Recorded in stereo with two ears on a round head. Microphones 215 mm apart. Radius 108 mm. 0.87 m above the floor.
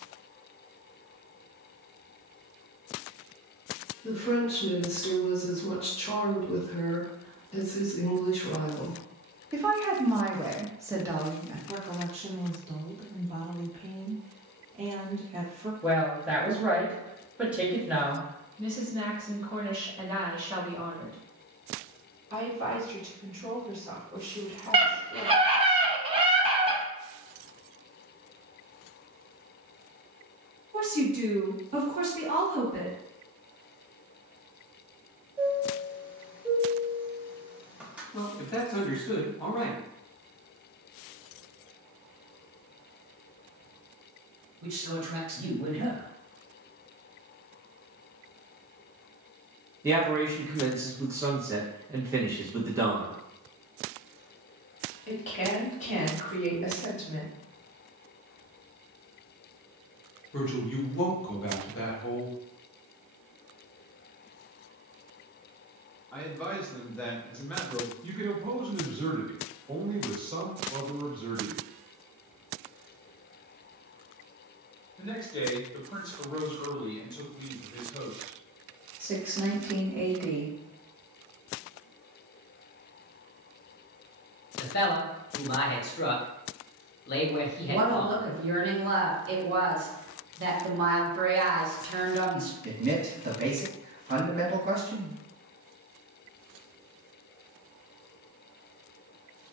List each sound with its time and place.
4.0 s a woman speaking: 25° left (ahead or behind), 0.9 m
9.5 s a woman speaking: 10° right (ahead or behind), 0.5 m
11.7 s a woman speaking: 30° right (ahead or behind), 0.8 m
15.8 s a woman speaking: 5° right (ahead or behind), 1.1 m
18.6 s a woman speaking: 20° right (ahead or behind), 1.1 m
22.3 s a woman speaking: 30° right (ahead or behind), 1.1 m
24.7 s a scream: 20° right (ahead or behind), 0.5 m
30.7 s a woman speaking: 55° right (ahead or behind), 1.5 m
35.4 s a chime: 5° right (ahead or behind), 0.5 m
38.1 s a man speaking: 20° left (ahead or behind), 1.3 m
44.6 s a man speaking: 65° right (ahead or behind), 1.2 m
49.8 s a man speaking: 10° right (ahead or behind), 0.8 m
55.1 s a woman speaking: 30° left (ahead or behind), 0.9 m
60.3 s a woman speaking: 50° left (ahead or behind), 1.0 m
66.1 s a man speaking: 5° left (ahead or behind), 0.6 m
68.0 s a man speaking: 20° right (ahead or behind), 0.7 m
75.0 s a man speaking: 15° left (ahead or behind), 0.9 m
79.0 s a woman speaking: 10° right (ahead or behind), 1.2 m
84.6 s a man speaking: 45° left (ahead or behind), 0.9 m
87.7 s a woman speaking: 45° right (ahead or behind), 0.9 m
92.6 s a man speaking: 40° right (ahead or behind), 1.5 m